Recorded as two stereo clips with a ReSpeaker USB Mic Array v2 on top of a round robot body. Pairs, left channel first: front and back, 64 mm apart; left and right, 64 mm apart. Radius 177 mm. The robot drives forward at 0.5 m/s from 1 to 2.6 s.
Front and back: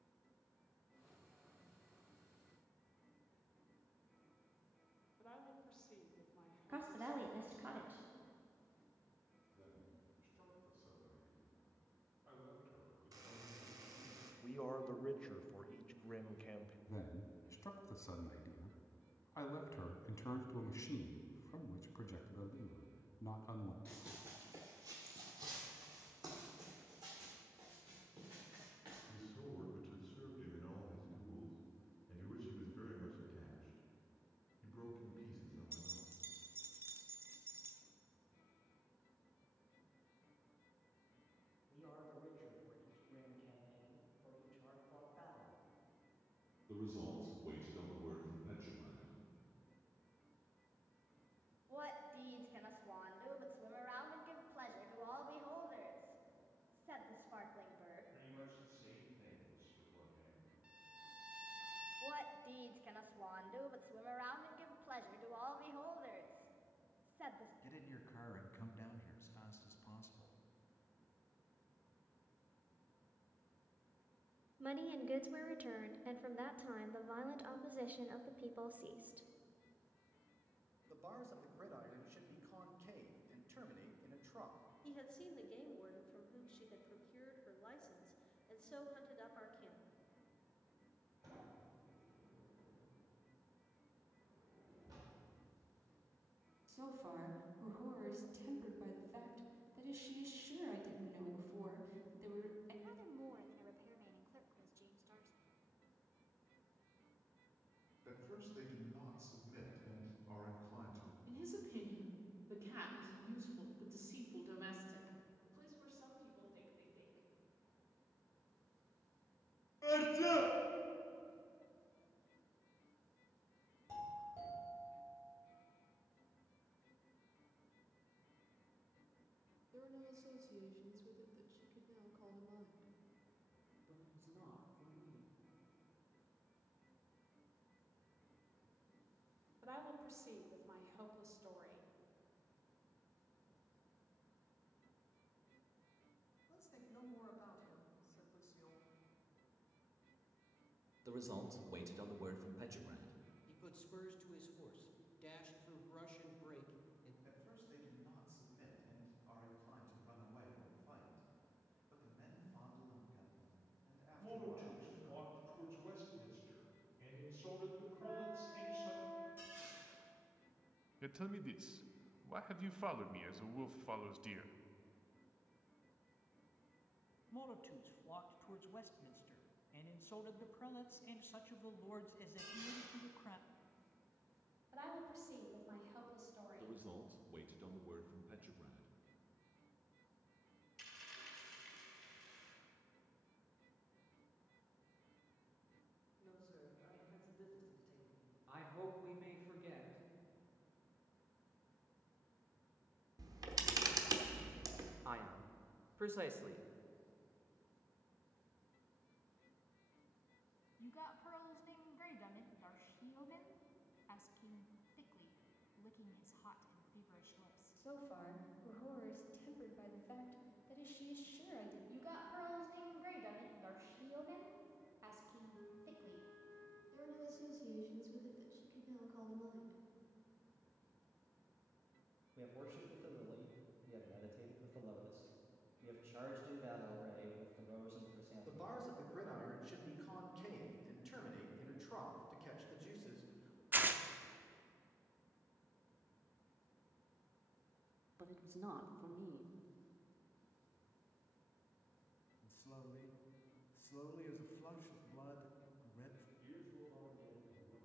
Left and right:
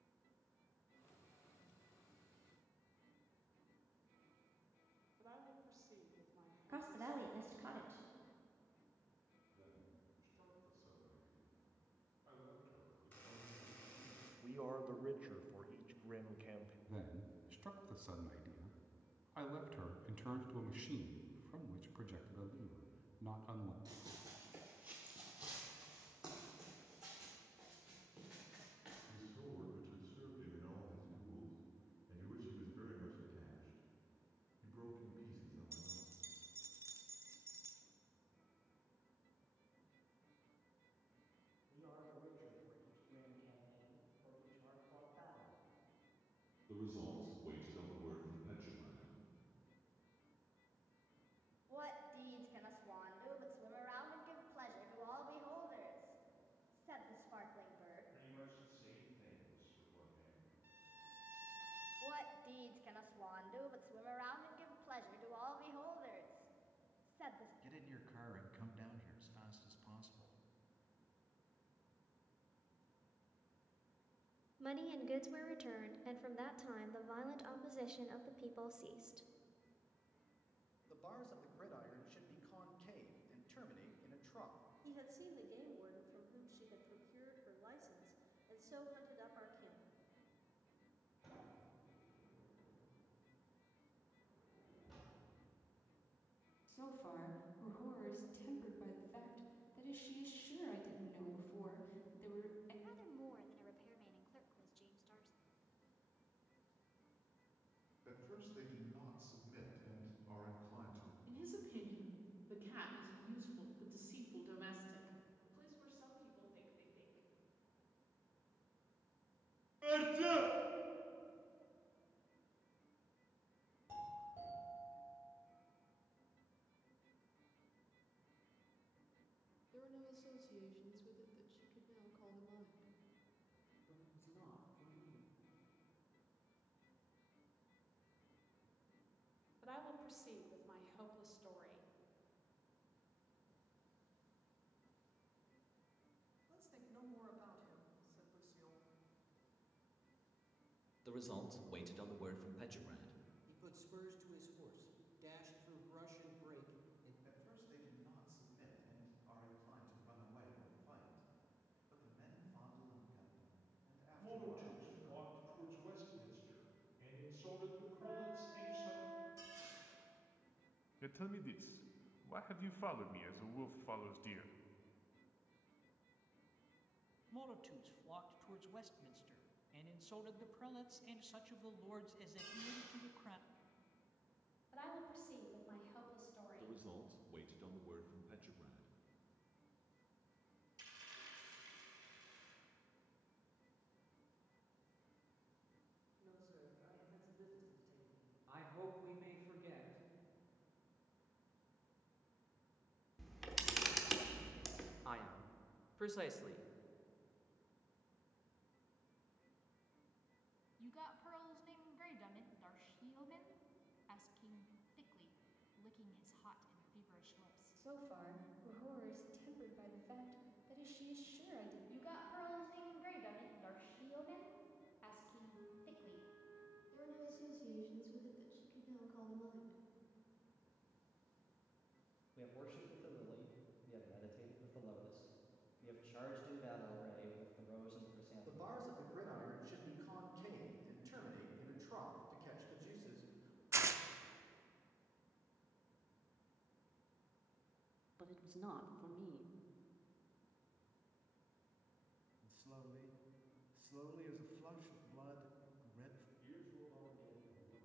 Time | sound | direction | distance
5.2 | a woman speaking | 75° right | 1.8 m
6.7 | a woman speaking | 130° right | 1.0 m
9.5 | a man speaking | 120° right | 5 m
13.1 | a buzzer | 155° left | 0.8 m
14.4 | a man speaking | 60° right | 1.1 m
16.9 | a man speaking | 25° right | 1.0 m
23.9 | running footsteps | 70° right | 0.6 m
29.1 | a man speaking | 85° right | 3 m
35.7 | keys jangling | 130° right | 0.9 m
41.7 | a man speaking | 90° right | 4 m
46.7 | a man speaking | 140° right | 2.0 m
51.7 | a woman speaking | 130° right | 1.7 m
58.1 | a man speaking | 145° left | 4 m
60.6 | a violin | 115° right | 0.7 m
62.0 | a woman speaking | 135° right | 1.1 m
67.6 | a man speaking | 30° right | 1.3 m
74.6 | a woman speaking | 150° right | 0.9 m
80.9 | a man speaking | 165° left | 1.4 m
84.8 | a woman speaking | 75° right | 1.2 m
91.2 | a sliding door | 175° right | 4 m
96.7 | a woman speaking | 150° left | 2.0 m
102.8 | a woman speaking | 175° left | 1.0 m
108.0 | a man speaking | 145° right | 2.5 m
111.3 | a woman speaking | 140° right | 2.5 m
115.5 | a woman speaking | 150° right | 3 m
119.8 | a scream | 25° right | 1.5 m
123.9 | a doorbell | 145° right | 4.5 m
129.7 | a woman speaking | straight behind | 1.2 m
133.9 | a man speaking | 140° left | 2.5 m
139.6 | a woman speaking | 175° right | 1.7 m
146.5 | a woman speaking | 40° right | 1.9 m
151.1 | a man speaking | 175° left | 1.3 m
153.5 | a man speaking | 70° right | 1.5 m
157.2 | a man speaking | 140° right | 4 m
164.2 | a man speaking | 135° right | 4.5 m
168.0 | a flute | 145° right | 4.5 m
169.4 | dishes clattering | 125° right | 4.5 m
171.0 | a man speaking | 115° left | 0.7 m
177.3 | a man speaking | 5° right | 0.9 m
182.4 | dishes clattering | 160° left | 4.5 m
184.7 | a woman speaking | 160° left | 2.5 m
186.6 | a man speaking | 140° right | 0.9 m
190.8 | a dropped coin | 90° right | 4 m
196.2 | a man speaking | 75° right | 2.5 m
198.5 | a man speaking | 125° right | 1.4 m
203.2 | a camera shutter | straight behind | 1.0 m
205.1 | a man speaking | 175° right | 0.9 m
210.8 | a woman speaking | straight ahead | 0.8 m
217.8 | a woman speaking | 50° right | 1.7 m
221.9 | a woman speaking | 150° left | 1.1 m
225.5 | a flute | 125° right | 5 m
226.9 | a woman speaking | 155° left | 3 m
232.4 | a man speaking | 155° left | 1.4 m
238.4 | a man speaking | 95° right | 2.5 m
243.7 | tearing paper | 125° right | 0.7 m
248.2 | a man speaking | 150° right | 1.2 m
252.4 | a man speaking | 40° right | 1.5 m
256.4 | a man speaking | 150° left | 4.5 m